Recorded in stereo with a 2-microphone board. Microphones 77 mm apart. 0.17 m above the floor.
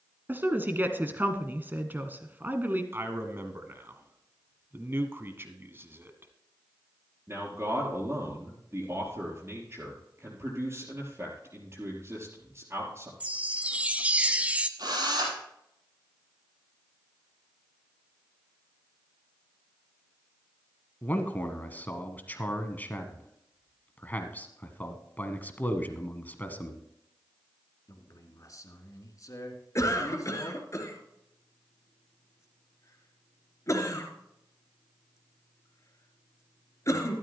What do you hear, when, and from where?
0.3 s a woman speaking: 25° right (ahead or behind), 1.4 m
2.9 s a man speaking: 30° right (ahead or behind), 1.1 m
7.3 s a man speaking: 35° right (ahead or behind), 3 m
13.2 s a chime: 20° right (ahead or behind), 0.7 m
14.8 s a drill: 55° right (ahead or behind), 5 m
21.0 s a man speaking: 20° left (ahead or behind), 1.3 m
27.9 s a man speaking: 45° left (ahead or behind), 2.5 m
29.8 s a cough: 40° left (ahead or behind), 3 m